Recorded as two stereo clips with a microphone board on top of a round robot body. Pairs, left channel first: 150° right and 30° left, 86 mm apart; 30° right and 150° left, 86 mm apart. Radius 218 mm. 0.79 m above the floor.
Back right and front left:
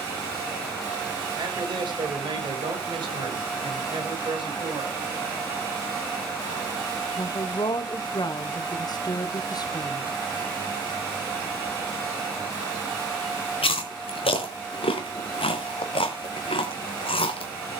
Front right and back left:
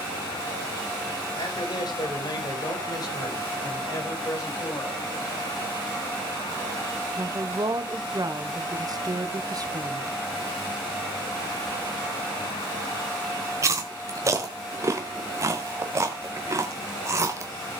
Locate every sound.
1.4 s a man speaking: straight ahead, 4.5 m; by 5.0 s 20° left, 6 m
7.2 s a woman speaking: 175° right, 1.5 m
13.6 s chewing: 155° right, 1.0 m